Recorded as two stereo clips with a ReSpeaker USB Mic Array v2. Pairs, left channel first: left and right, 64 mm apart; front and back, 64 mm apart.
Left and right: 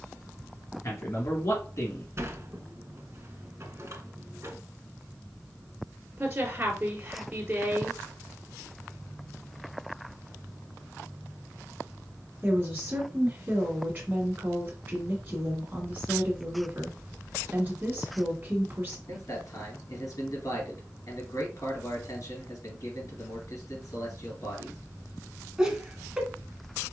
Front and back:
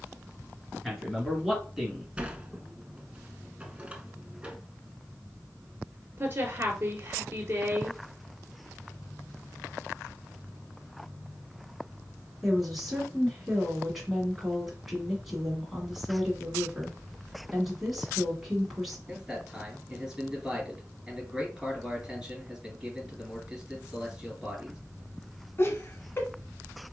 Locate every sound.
0.8 s a man speaking: 95° left, 2 m; by 2.1 s 100° left, 1.6 m
2.2 s a sliding door: 115° right, 0.9 m
6.2 s a woman speaking: 145° right, 1.6 m
12.4 s a woman speaking: 95° right, 1.8 m
19.1 s a man speaking: 100° left, 3 m
25.6 s laughter: 15° right, 1.4 m